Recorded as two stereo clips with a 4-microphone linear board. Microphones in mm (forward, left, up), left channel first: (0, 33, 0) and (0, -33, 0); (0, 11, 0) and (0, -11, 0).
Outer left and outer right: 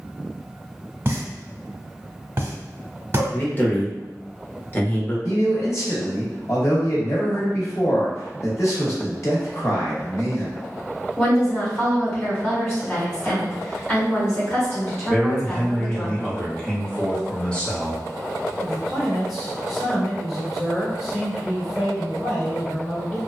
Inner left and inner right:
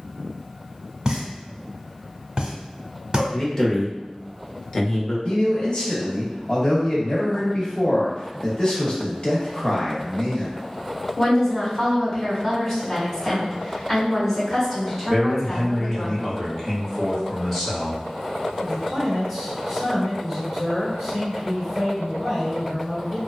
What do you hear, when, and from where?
1.1 s a pop: 35° right (ahead or behind), 1.0 m
3.3 s a man speaking: 30° left (ahead or behind), 0.9 m
5.2 s a man speaking: 50° left (ahead or behind), 1.2 m
11.2 s a woman speaking: 25° left (ahead or behind), 1.7 m
15.1 s a man speaking: 15° left (ahead or behind), 0.9 m
18.6 s a man speaking: 5° right (ahead or behind), 1.0 m